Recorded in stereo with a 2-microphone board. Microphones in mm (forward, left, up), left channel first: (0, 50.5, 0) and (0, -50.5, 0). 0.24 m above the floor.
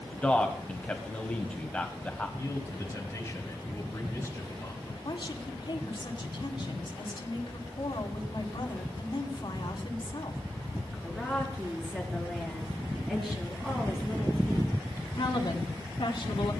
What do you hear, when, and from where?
0.1 s a man speaking: 15° left (ahead or behind), 1.1 m
2.4 s a man speaking: 25° left (ahead or behind), 3.5 m
5.0 s a woman speaking: 55° left (ahead or behind), 2 m
10.9 s a woman speaking: centre (ahead or behind), 4 m
15.2 s a woman speaking: 55° left (ahead or behind), 1.8 m